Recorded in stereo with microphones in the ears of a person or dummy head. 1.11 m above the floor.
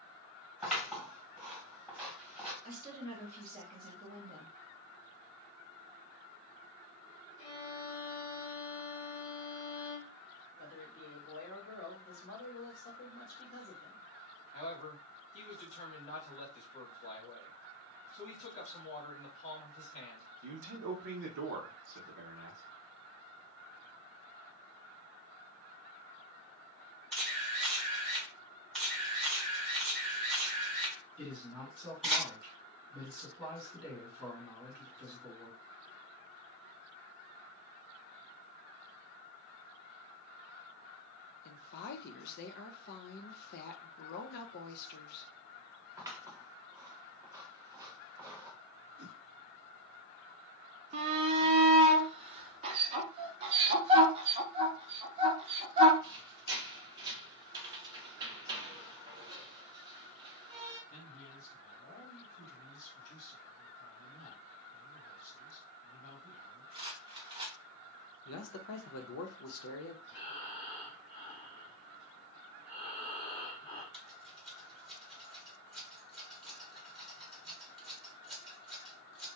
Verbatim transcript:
I stood another few seconds at the window. Whether it be a boy or a girl, his mother will have suffered much because of him. However, he was determined not to let this bird fly away. So he took up some water in the palm of his hand. "Do you intend opening the door?" said the Baroness. It is not self-knowledge, but it supplies the data for our knowledge of the physical world. In five years, they are fine, fat, grown-up oysters. You asked the price of a dwarf wisteria?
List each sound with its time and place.
0.6 s scissors: 5° right (ahead or behind), 1.7 m
2.6 s a woman speaking: 20° right (ahead or behind), 1.2 m
7.4 s a violin: 25° left (ahead or behind), 1.5 m
10.6 s a man speaking: 50° left (ahead or behind), 0.9 m
14.5 s a man speaking: 40° left (ahead or behind), 1.5 m
20.4 s a man speaking: 65° right (ahead or behind), 0.6 m
27.1 s a camera shutter: centre (ahead or behind), 1.7 m
31.2 s a man speaking: 10° right (ahead or behind), 1.7 m
41.5 s a woman speaking: 55° left (ahead or behind), 0.5 m
46.0 s scissors: 20° right (ahead or behind), 0.6 m
49.0 s a whoosh: 50° right (ahead or behind), 1.0 m
50.9 s a shout: 30° right (ahead or behind), 0.6 m
56.0 s a squeak: 20° right (ahead or behind), 0.7 m
60.9 s a man speaking: 45° left (ahead or behind), 1.6 m
66.7 s a rattle: 25° right (ahead or behind), 0.6 m
68.2 s a man speaking: 75° left (ahead or behind), 0.6 m
70.1 s breathing: 25° left (ahead or behind), 0.7 m
73.9 s scissors: centre (ahead or behind), 1.5 m